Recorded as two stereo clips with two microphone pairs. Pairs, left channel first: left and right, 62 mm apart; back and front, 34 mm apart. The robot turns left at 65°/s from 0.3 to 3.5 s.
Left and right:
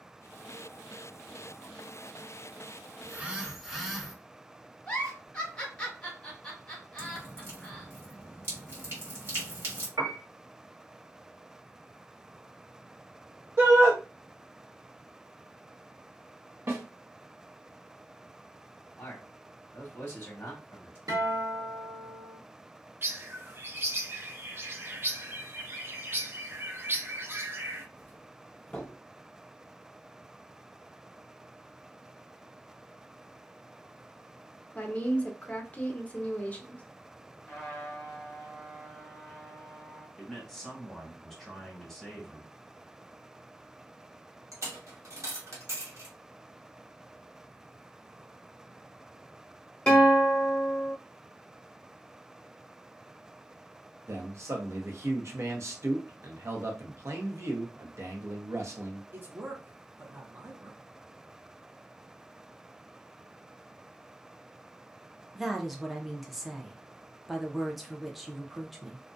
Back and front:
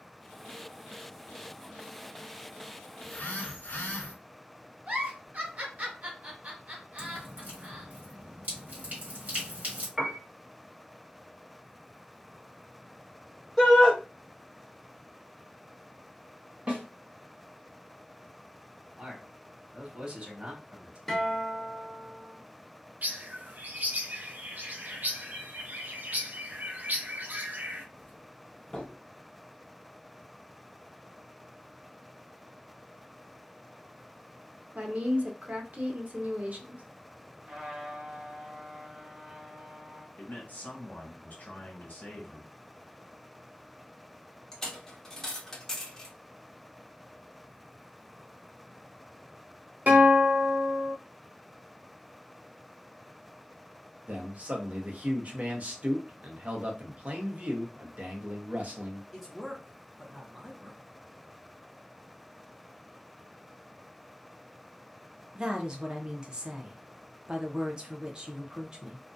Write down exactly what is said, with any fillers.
Those voices are not from the by means of crafty insinuations. It meant someone was trying to save him. Then, suddenly, the huge man stooped and held up in plain view a dangling wrestling. It's work, but not my work. That is what I mean to say, by the words for which you reproach me.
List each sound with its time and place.
3.0 s a phone buzzing: 145° right, 0.7 m; by 4.2 s 175° right, 0.7 m
4.9 s a giggle: 20° left, 1.0 m
7.0 s dripping: 40° right, 1.4 m
10.0 s a piano: 70° right, 0.6 m
13.6 s a shout: 105° right, 0.8 m
16.7 s a snare drum: 45° right, 1.5 m
19.0 s a man speaking: 40° left, 1.0 m
21.1 s a guitar: 105° right, 1.1 m
23.0 s a bird: 35° right, 0.5 m
28.0 s a doorbell: 145° left, 1.2 m
34.8 s a woman speaking: 30° left, 0.6 m
37.5 s a trumpet: 35° left, 1.2 m
40.2 s a man speaking: 170° left, 1.1 m
44.5 s a dropped coin: 105° right, 0.8 m
49.9 s a guitar: 20° left, 1.1 m
54.1 s a man speaking: 45° right, 0.7 m
59.1 s a man speaking: 95° right, 0.7 m
65.3 s a woman speaking: straight ahead, 0.5 m